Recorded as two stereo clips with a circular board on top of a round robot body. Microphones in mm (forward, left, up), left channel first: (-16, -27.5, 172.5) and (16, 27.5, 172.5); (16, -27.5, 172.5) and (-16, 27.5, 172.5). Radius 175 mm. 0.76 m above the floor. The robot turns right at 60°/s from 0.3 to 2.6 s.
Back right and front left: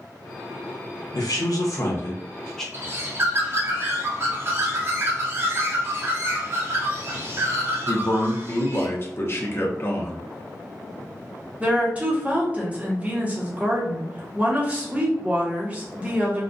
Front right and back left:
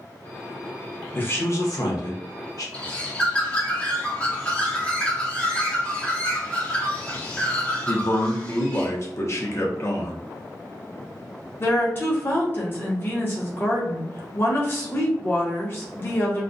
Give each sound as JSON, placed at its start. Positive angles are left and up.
{"t": 1.1, "sound": "a man speaking", "azimuth_deg": -120, "distance_m": 1.0}
{"t": 2.7, "sound": "a bird", "azimuth_deg": 10, "distance_m": 0.9}
{"t": 7.9, "sound": "a man speaking", "azimuth_deg": -85, "distance_m": 0.9}
{"t": 11.6, "sound": "a woman speaking", "azimuth_deg": -5, "distance_m": 1.0}